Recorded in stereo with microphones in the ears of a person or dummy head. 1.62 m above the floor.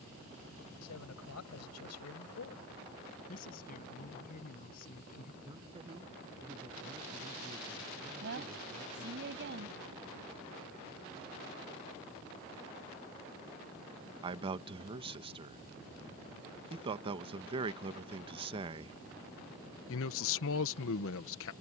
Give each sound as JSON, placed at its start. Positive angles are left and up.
{"t": 0.8, "sound": "a man speaking", "side_deg": 80}
{"t": 3.3, "sound": "a woman speaking", "side_deg": 45}
{"t": 5.4, "sound": "a man speaking", "side_deg": -25}
{"t": 8.2, "sound": "a woman speaking", "side_deg": -65}
{"t": 14.2, "sound": "a man speaking", "side_deg": -30}
{"t": 19.9, "sound": "a man speaking", "side_deg": 75}